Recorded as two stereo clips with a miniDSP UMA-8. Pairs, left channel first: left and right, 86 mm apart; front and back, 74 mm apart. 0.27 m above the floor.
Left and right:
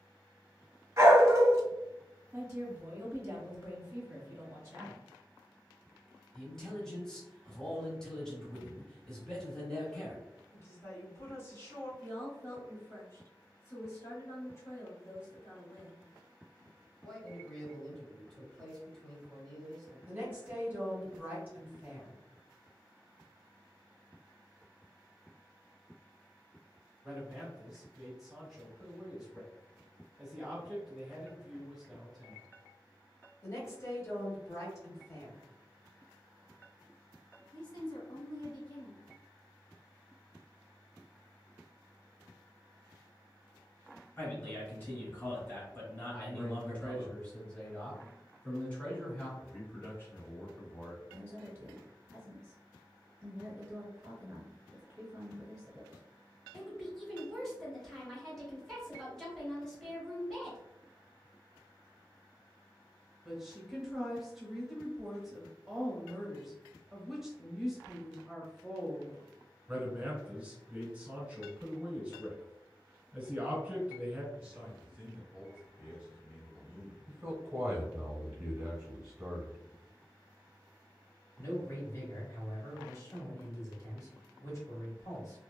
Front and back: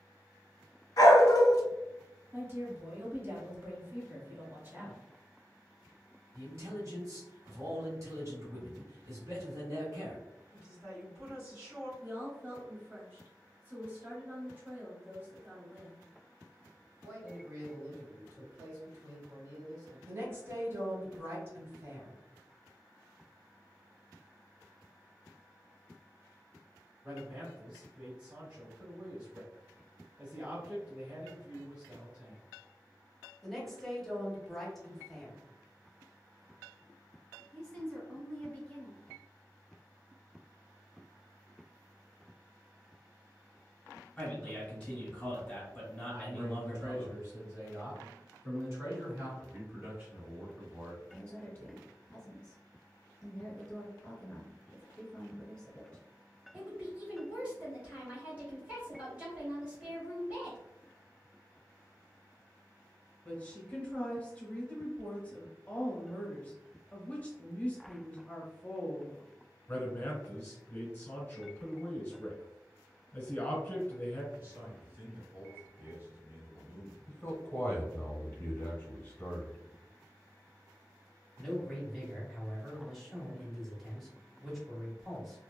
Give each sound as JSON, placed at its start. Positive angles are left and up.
{"t": 1.0, "sound": "a dog barking", "azimuth_deg": -35, "distance_m": 0.7}
{"t": 2.3, "sound": "a woman speaking", "azimuth_deg": -145, "distance_m": 1.3}
{"t": 6.3, "sound": "a man speaking", "azimuth_deg": 170, "distance_m": 1.3}
{"t": 10.5, "sound": "a woman speaking", "azimuth_deg": 125, "distance_m": 1.9}
{"t": 12.0, "sound": "a woman speaking", "azimuth_deg": 130, "distance_m": 1.5}
{"t": 17.0, "sound": "a man speaking", "azimuth_deg": 170, "distance_m": 1.4}
{"t": 20.1, "sound": "a woman speaking", "azimuth_deg": -150, "distance_m": 1.7}
{"t": 27.0, "sound": "a man speaking", "azimuth_deg": -170, "distance_m": 1.2}
{"t": 33.4, "sound": "a woman speaking", "azimuth_deg": 85, "distance_m": 1.0}
{"t": 37.5, "sound": "a woman speaking", "azimuth_deg": 80, "distance_m": 1.7}
{"t": 44.2, "sound": "a man speaking", "azimuth_deg": 60, "distance_m": 1.6}
{"t": 46.1, "sound": "a man speaking", "azimuth_deg": 150, "distance_m": 1.5}
{"t": 49.4, "sound": "a man speaking", "azimuth_deg": 135, "distance_m": 1.1}
{"t": 51.1, "sound": "a woman speaking", "azimuth_deg": -50, "distance_m": 1.1}
{"t": 56.5, "sound": "a woman speaking", "azimuth_deg": 180, "distance_m": 1.4}
{"t": 63.2, "sound": "a woman speaking", "azimuth_deg": -15, "distance_m": 0.9}
{"t": 69.7, "sound": "a man speaking", "azimuth_deg": -35, "distance_m": 1.5}
{"t": 74.3, "sound": "a man speaking", "azimuth_deg": -150, "distance_m": 1.7}
{"t": 77.1, "sound": "a man speaking", "azimuth_deg": -25, "distance_m": 1.1}
{"t": 81.4, "sound": "a man speaking", "azimuth_deg": 90, "distance_m": 1.4}